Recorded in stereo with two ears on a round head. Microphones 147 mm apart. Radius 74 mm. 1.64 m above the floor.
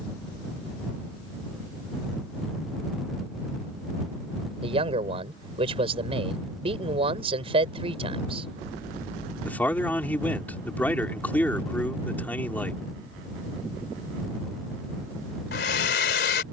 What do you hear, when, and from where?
4.6 s a man speaking: 35° right (ahead or behind)
9.4 s a man speaking: 10° left (ahead or behind)
15.5 s a hair dryer: 70° left (ahead or behind)